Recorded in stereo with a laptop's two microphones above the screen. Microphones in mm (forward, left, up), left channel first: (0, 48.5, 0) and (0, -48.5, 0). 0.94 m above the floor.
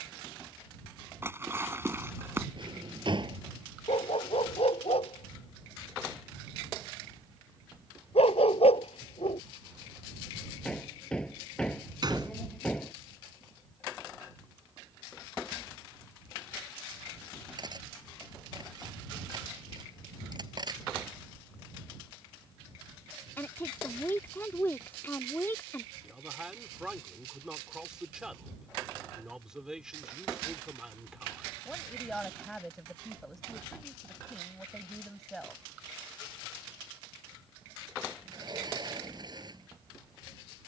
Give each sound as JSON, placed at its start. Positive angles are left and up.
{"t": 1.2, "sound": "dishes clattering", "side_deg": -25}
{"t": 2.6, "sound": "a drawer", "side_deg": -55}
{"t": 3.9, "sound": "a dog barking", "side_deg": 80}
{"t": 10.7, "sound": "hammering", "side_deg": 10}
{"t": 12.0, "sound": "a gunshot", "side_deg": -45}
{"t": 17.6, "sound": "cutlery clinking", "side_deg": -45}
{"t": 23.4, "sound": "a woman speaking", "side_deg": 20}
{"t": 26.0, "sound": "a man speaking", "side_deg": -5}
{"t": 31.6, "sound": "a woman speaking", "side_deg": 0}
{"t": 38.2, "sound": "a sliding door", "side_deg": -45}